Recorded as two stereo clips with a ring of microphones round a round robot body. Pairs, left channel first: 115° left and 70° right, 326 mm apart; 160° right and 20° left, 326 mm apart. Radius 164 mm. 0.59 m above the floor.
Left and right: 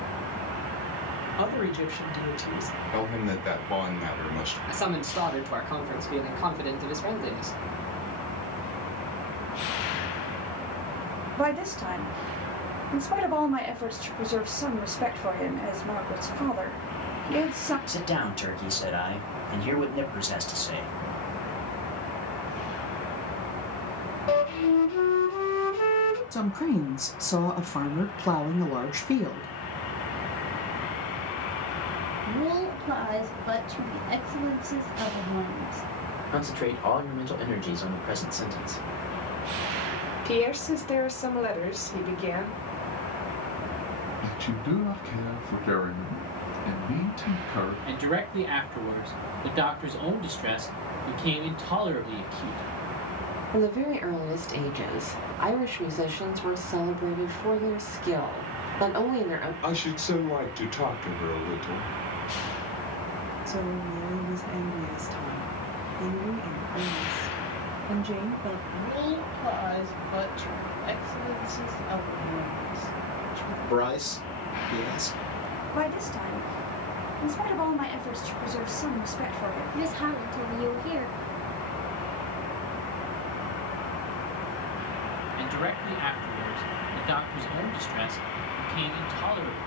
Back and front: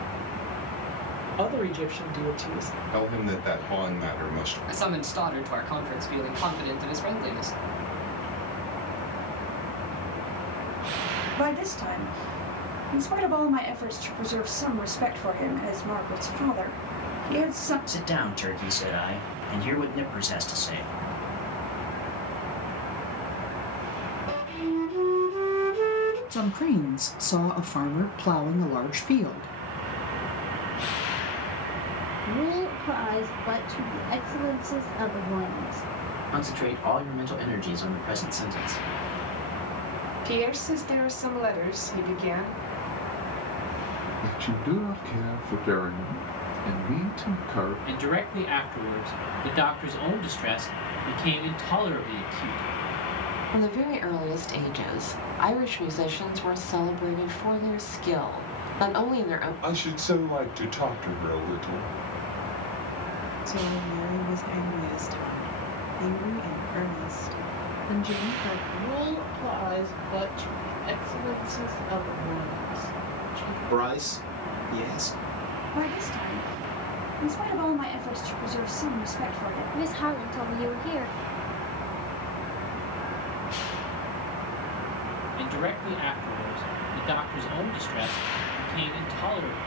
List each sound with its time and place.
1.4 s a woman speaking: 90° left, 1.3 m
2.9 s a man speaking: 60° left, 2 m
4.7 s a man speaking: 15° left, 1.2 m
11.4 s a woman speaking: 20° left, 1.1 m
17.9 s a man speaking: 170° left, 1.2 m
24.3 s a flute: 95° left, 0.7 m
26.3 s a woman speaking: straight behind, 0.6 m
32.3 s a woman speaking: 50° right, 0.6 m
36.3 s a man speaking: 60° left, 1.7 m
40.2 s a woman speaking: 45° left, 1.4 m
44.2 s a man speaking: 110° left, 1.6 m
47.9 s a man speaking: 125° right, 1.1 m
53.5 s a woman speaking: 150° right, 0.9 m
59.6 s a man speaking: 50° left, 1.5 m
63.5 s a woman speaking: 135° right, 0.9 m
68.7 s a woman speaking: 85° left, 3 m
73.7 s a man speaking: 65° left, 2 m
75.7 s a woman speaking: 95° left, 1.9 m
79.7 s a woman speaking: 75° right, 0.6 m
85.4 s a man speaking: 135° left, 1.0 m